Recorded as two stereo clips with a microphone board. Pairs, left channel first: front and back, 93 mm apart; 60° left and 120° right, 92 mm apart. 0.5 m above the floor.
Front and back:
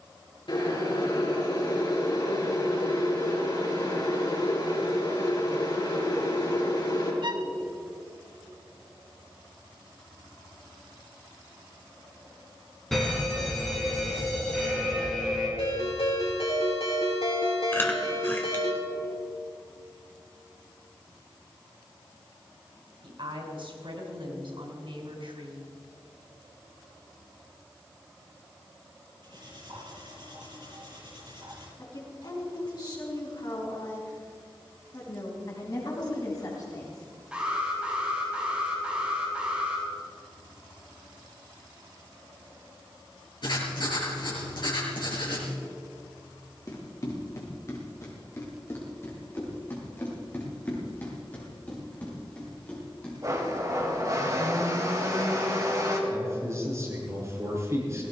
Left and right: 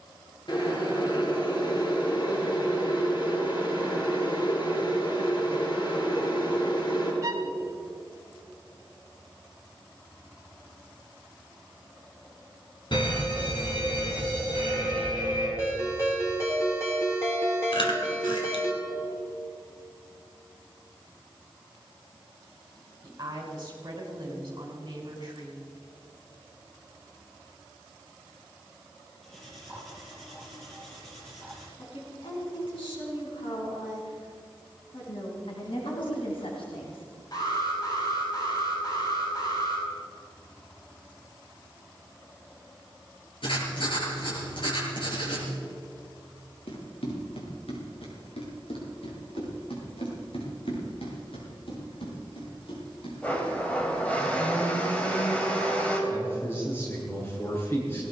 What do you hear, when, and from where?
0.5 s boiling: 30° left, 6.5 m
7.2 s a violin: 175° right, 2.0 m
12.9 s a fire alarm: 85° left, 8 m
15.6 s a ringtone: straight ahead, 4 m
17.7 s chewing: 65° left, 1.8 m
23.0 s a woman speaking: 170° right, 3.5 m
29.2 s cutlery clinking: 150° left, 8 m
31.8 s a woman speaking: 40° left, 5.5 m
35.5 s a woman speaking: 50° left, 3 m
37.3 s an alarm: 100° left, 6.5 m
43.4 s writing: 35° left, 5.5 m
46.7 s running footsteps: 50° left, 4.5 m; by 53.1 s 75° left, 7 m
53.2 s a blender: 135° left, 3 m
56.1 s a man speaking: 125° left, 6.5 m